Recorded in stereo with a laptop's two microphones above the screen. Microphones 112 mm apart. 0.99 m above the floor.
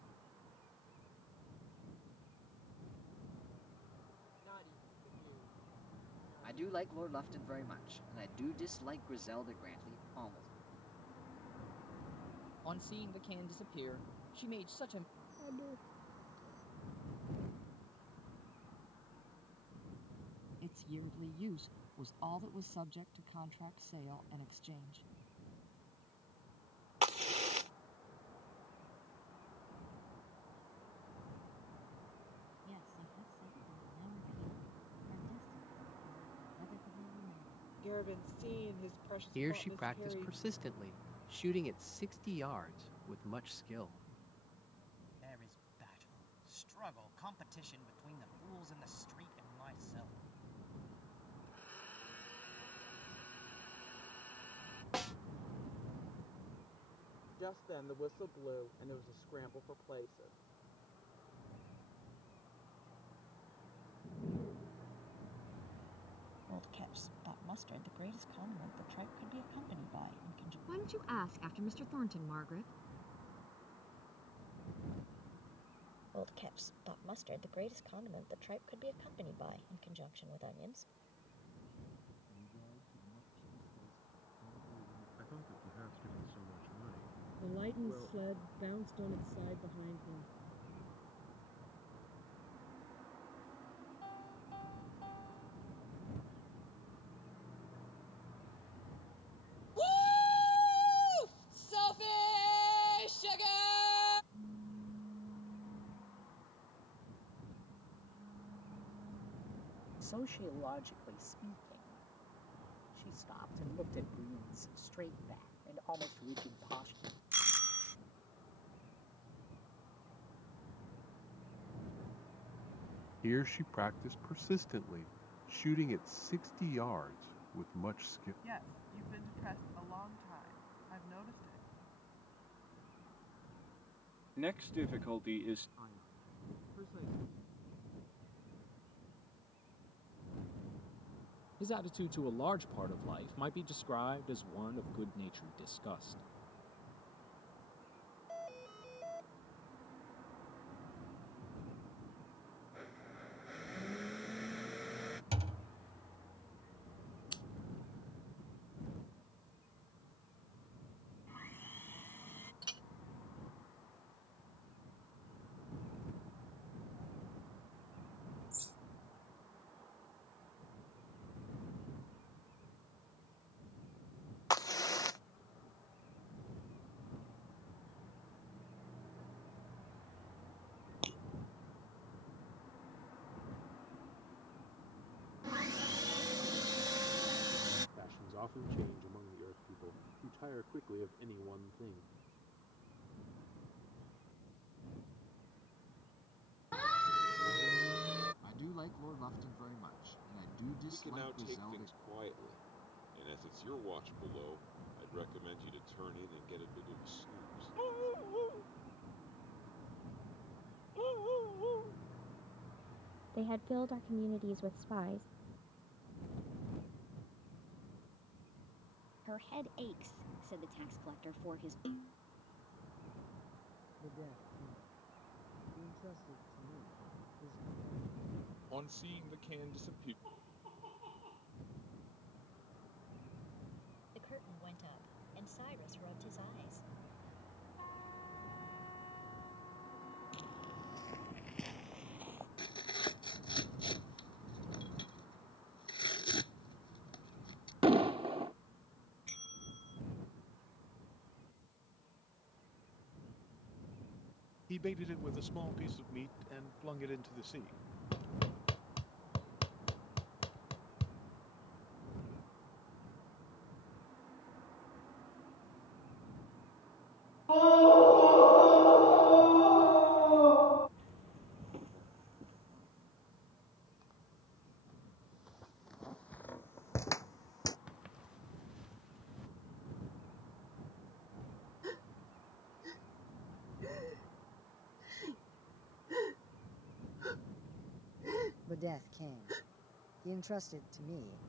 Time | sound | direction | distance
4.4 | a woman speaking | 40° left (ahead or behind) | ?
6.4 | a man speaking | 5° left (ahead or behind) | ?
12.6 | a man speaking | 50° left (ahead or behind) | ?
15.2 | a child speaking | 30° right (ahead or behind) | ?
20.6 | a woman speaking | 60° right (ahead or behind) | ?
27.0 | a crack | 80° right | ?
32.6 | a woman speaking | 85° right | ?
37.8 | a woman speaking | 65° left (ahead or behind) | ?
39.4 | a man speaking | centre (ahead or behind) | ?
45.2 | a man speaking | 5° right (ahead or behind) | ?
51.5 | a blender | 15° left (ahead or behind) | ?
54.9 | a snare drum | 5° right (ahead or behind) | ?
57.4 | a woman speaking | 40° left (ahead or behind) | ?
64.0 | a whoosh | 40° left (ahead or behind) | ?
66.5 | a woman speaking | 70° right (ahead or behind) | ?
70.7 | a woman speaking | 5° right (ahead or behind) | ?
76.1 | a woman speaking | 85° right | ?
82.3 | a man speaking | 90° left | ?
85.2 | a man speaking | 15° right (ahead or behind) | ?
87.4 | a woman speaking | 90° right | ?
94.0 | a piano | 45° left (ahead or behind) | ?
99.8 | a shout | 55° left (ahead or behind) | ?
104.3 | a pop | 60° right (ahead or behind) | ?
110.0 | a man speaking | 25° left (ahead or behind) | ?
115.9 | running footsteps | 40° right (ahead or behind) | ?
117.3 | a doorbell | 20° right (ahead or behind) | ?
123.2 | a man speaking | 25° left (ahead or behind) | ?
128.4 | a woman speaking | 15° right (ahead or behind) | ?
134.4 | a man speaking | 15° right (ahead or behind) | ?
135.8 | a man speaking | 45° right (ahead or behind) | ?
141.6 | a man speaking | 45° left (ahead or behind) | ?
148.3 | a doorbell | 5° right (ahead or behind) | ?
152.7 | a blender | centre (ahead or behind) | ?
155.3 | a thud | 60° right (ahead or behind) | ?
157.3 | scissors | 40° left (ahead or behind) | ?
161.3 | sawing | 20° left (ahead or behind) | ?
162.6 | a clink | 40° right (ahead or behind) | ?
168.5 | a bird | 60° right (ahead or behind) | ?
174.5 | a crack | 30° left (ahead or behind) | ?
181.0 | breaking glass | 60° right (ahead or behind) | ?
185.4 | sawing | 35° right (ahead or behind) | ?
188.0 | a man speaking | 50° right (ahead or behind) | ?
196.7 | a siren | 15° left (ahead or behind) | ?
198.4 | a man speaking | 40° left (ahead or behind) | ?
200.9 | a man speaking | 55° right (ahead or behind) | ?
207.8 | a dog barking | 85° left | ?
213.3 | a woman speaking | 50° right (ahead or behind) | ?
219.2 | a woman speaking | 70° right (ahead or behind) | ?
221.8 | a snare drum | 60° left (ahead or behind) | ?
224.0 | a man speaking | 40° right (ahead or behind) | ?
228.7 | a man speaking | 60° right (ahead or behind) | ?
230.2 | laughter | 70° right (ahead or behind) | ?
234.2 | a woman speaking | 85° left | ?
237.8 | a trumpet | 50° left (ahead or behind) | ?
240.3 | footsteps | 55° left (ahead or behind) | ?
242.6 | tearing paper | 45° left (ahead or behind) | ?
247.8 | an explosion | 50° right (ahead or behind) | ?
249.3 | a bell | 75° right (ahead or behind) | ?
254.7 | a man speaking | centre (ahead or behind) | ?
258.1 | hammering | 60° left (ahead or behind) | ?
267.5 | a scream | 80° left | ?
271.0 | footsteps | 70° right (ahead or behind) | ?
277.9 | footsteps | 10° right (ahead or behind) | ?
281.8 | a gasp | 30° right (ahead or behind) | ?
288.7 | a man speaking | 30° right (ahead or behind) | ?